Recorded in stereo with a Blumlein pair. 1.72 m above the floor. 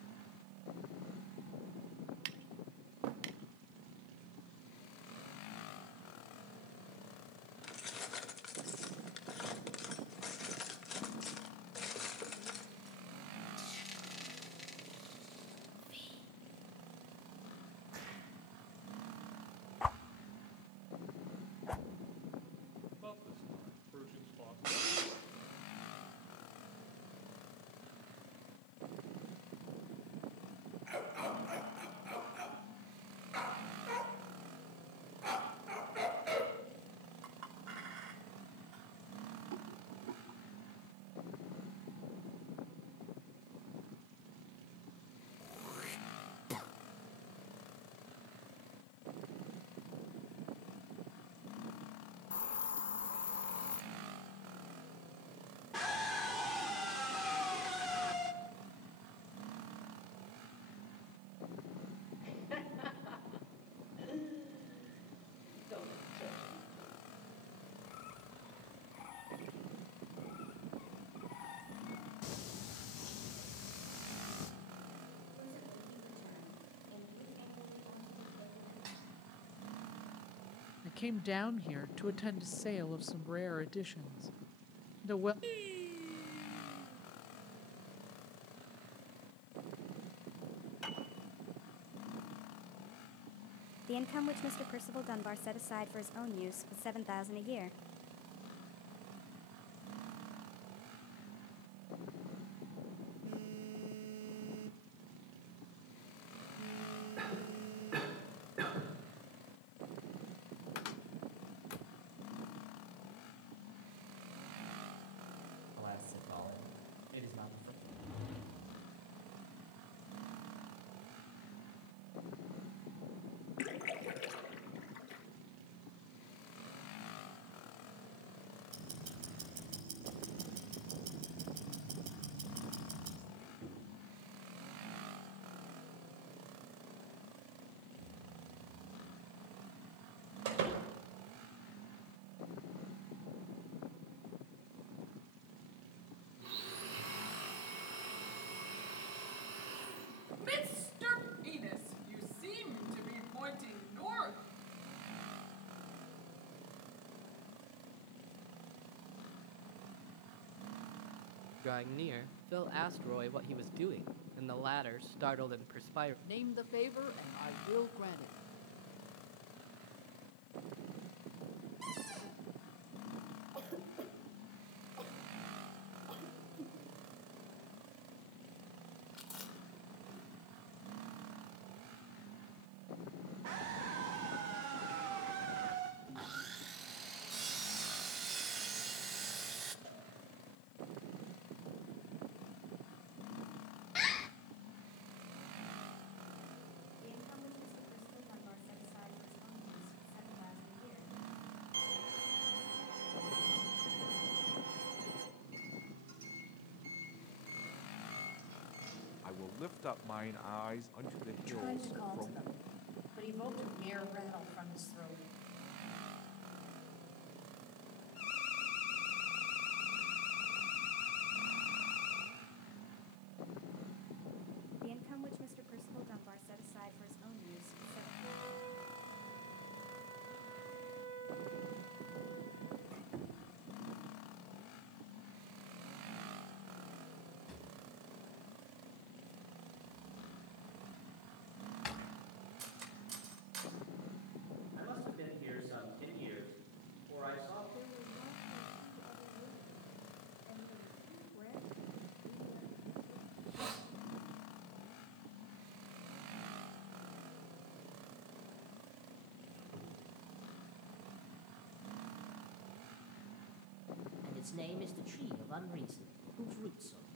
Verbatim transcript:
Came down here to attend a sale of some rare editions. The well. The income which Mister Percival Dunbar set aside for his own use was seven thousand a year. Drawing near, Phil asked Roy what he was doing, and the latter, startled and perspiring, "Name the favor, and I will grant it." Lift up mine eyes unto the hills. Tried to call to them, but evoked a mere rattle from his throat. The income which Mister Percival Dunbar set aside for his own use was seven thousand. Its name is the Tree of Unreason, whose roots are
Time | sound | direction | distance
2.2 | tapping | 45° right | 0.7 m
7.6 | keys jangling | 20° left | 2.0 m
13.6 | frying | 5° left | 2.5 m
15.8 | whispering | 5° left | 5 m
17.9 | footsteps | 35° right | 6 m
19.8 | a whoosh | 15° left | 0.6 m
22.9 | a man speaking | 15° right | 3.5 m
24.6 | a drill | 40° right | 5.5 m
30.9 | a dog barking | 15° right | 7 m
37.2 | a clink | 35° right | 3 m
39.5 | a rattle | 60° right | 1.3 m
45.4 | throat clearing | 15° left | 1.0 m
52.3 | a hiss | 65° left | 1.5 m
55.7 | a scream | 5° right | 6 m
62.2 | laughter | 10° left | 8 m
67.8 | a squeak | 45° left | 4.5 m
72.2 | singing | 40° left | 1.9 m
75.4 | a woman speaking | 65° right | 7.5 m
78.8 | a snare drum | 35° right | 8 m
80.8 | a woman speaking | 15° left | 0.6 m
85.4 | singing | 30° right | 0.7 m
90.8 | a piano | 5° left | 8 m
93.9 | a woman speaking | 35° left | 0.7 m
103.2 | a phone buzzing | 60° right | 0.6 m
107.2 | a cough | 25° right | 4 m
110.8 | a cupboard door | 45° left | 1.0 m
115.8 | a man speaking | 70° right | 2.5 m
117.8 | a whoosh | 15° left | 2.5 m
123.6 | a splash | 40° left | 3 m
128.7 | ticking | 45° right | 5.5 m
133.3 | a squeak | 20° right | 9.5 m
138.0 | a thud | 55° right | 6.5 m
140.4 | a door slam | 50° right | 5 m
146.4 | a blender | 50° right | 5.5 m
150.4 | a shout | 25° right | 4.5 m
161.6 | a man speaking | 55° right | 0.6 m
166.2 | a woman speaking | 60° left | 0.6 m
171.8 | a cupboard door | 10° right | 3.5 m
173.5 | a cough | 15° right | 4 m
179.1 | chewing | 20° left | 3 m
183.4 | a scream | 50° right | 2.5 m
186.1 | sawing | 15° right | 1.3 m
189.8 | a cowbell | 40° right | 4.5 m
193.9 | a bird | 30° left | 0.7 m
197.0 | a woman speaking | 30° left | 6.5 m
201.7 | a violin | 70° right | 2 m
205.4 | a microwave | 60° right | 7.5 m
209.2 | a man speaking | 25° left | 0.8 m
211.4 | a woman speaking | 30° left | 6.5 m
218.2 | an alarm | 50° left | 3.5 m
224.8 | a woman speaking | 30° right | 2 m
228.2 | a flute | 60° right | 8 m
232.8 | a squeak | 30° right | 2.5 m
237.5 | a drawer | 20° left | 5 m
242.6 | cutlery clinking | 25° right | 4.5 m
244.8 | a man speaking | 55° right | 6 m
247.7 | a woman speaking | 45° left | 2.5 m
253.3 | a hiss | 25° right | 3 m
259.5 | a squeak | 45° right | 5.5 m
264.2 | a man speaking | 5° right | 2.5 m